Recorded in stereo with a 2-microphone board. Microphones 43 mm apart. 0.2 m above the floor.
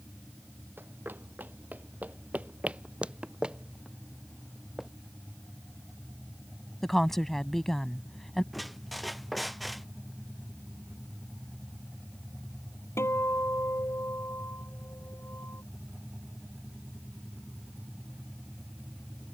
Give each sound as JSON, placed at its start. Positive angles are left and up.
{"t": 0.8, "sound": "running footsteps", "side_deg": -45}
{"t": 6.8, "sound": "a woman speaking", "side_deg": 5}
{"t": 8.5, "sound": "a squeak", "side_deg": 0}
{"t": 13.0, "sound": "a guitar", "side_deg": 75}